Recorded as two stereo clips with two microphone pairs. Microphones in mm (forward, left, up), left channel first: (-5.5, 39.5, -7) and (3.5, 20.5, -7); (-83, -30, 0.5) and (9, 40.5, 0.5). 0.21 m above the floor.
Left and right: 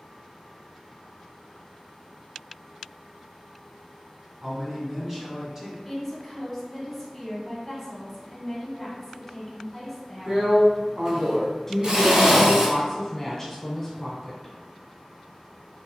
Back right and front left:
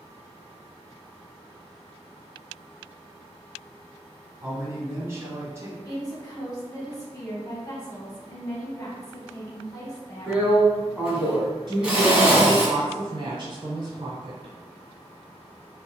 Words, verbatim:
How many men shall I take? It is a coast that is feared by vessels, and many wrecks have taken place there. Harold on board. Do you know a box of matches from his pocket?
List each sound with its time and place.
4.4 s a man speaking: 5° right, 1.2 m
5.8 s a woman speaking: 165° right, 1.5 m
10.3 s a drill: 40° right, 1.0 m
11.7 s a woman speaking: 55° left, 1.4 m